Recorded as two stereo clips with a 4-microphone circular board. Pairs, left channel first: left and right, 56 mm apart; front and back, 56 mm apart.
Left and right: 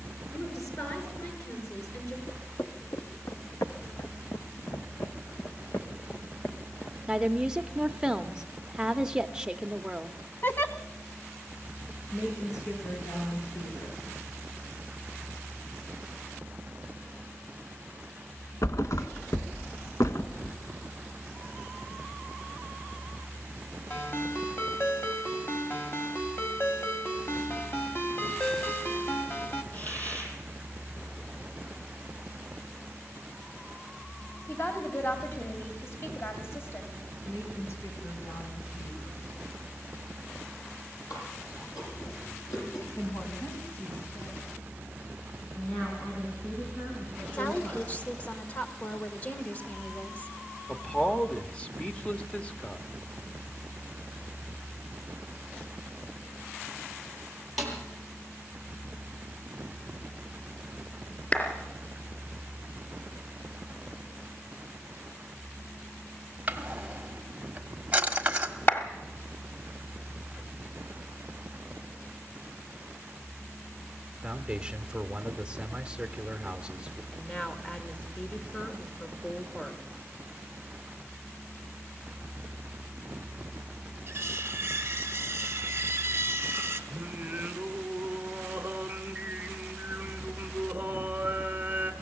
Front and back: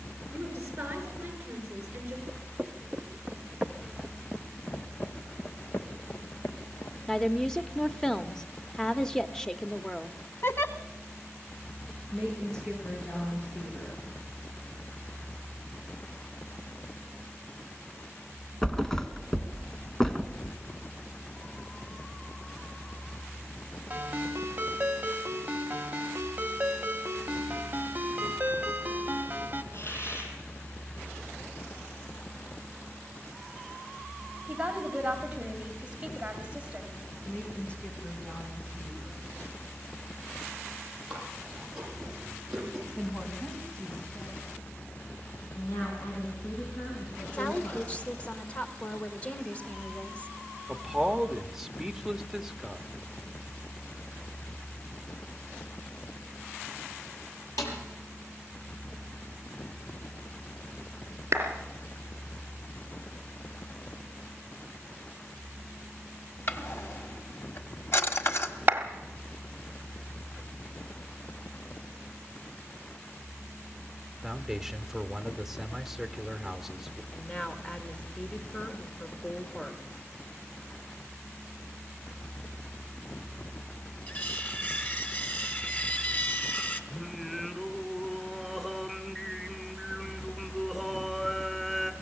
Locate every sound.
0.3 s a woman speaking: 120° left, 6 m
2.3 s footsteps: 110° left, 2.5 m; by 7.0 s 30° left, 2.5 m
7.1 s a woman speaking: 50° right, 0.8 m
10.4 s a giggle: 40° left, 1.0 m
12.1 s a woman speaking: 75° left, 6.5 m
18.6 s a thud: 80° left, 1.0 m
23.9 s a ringtone: 130° left, 1.3 m
29.7 s a hiss: 35° left, 4.5 m
34.5 s a woman speaking: 115° left, 2 m
37.2 s a woman speaking: 65° left, 4.5 m
41.1 s chewing: 95° left, 10 m
43.0 s a woman speaking: 65° left, 4 m
45.5 s a woman speaking: 25° left, 4.5 m
47.3 s a woman speaking: 45° left, 1.2 m
50.7 s a man speaking: 105° left, 0.9 m
57.6 s a snare drum: 5° right, 5.5 m
61.3 s a clap: 150° left, 3.5 m
66.5 s a drawer: 30° right, 1.5 m
68.7 s a clap: 130° left, 1.5 m
74.2 s a man speaking: 105° right, 0.9 m
77.1 s a woman speaking: 40° left, 1.4 m
84.1 s cutlery clinking: 50° right, 1.6 m
86.9 s singing: 85° right, 1.5 m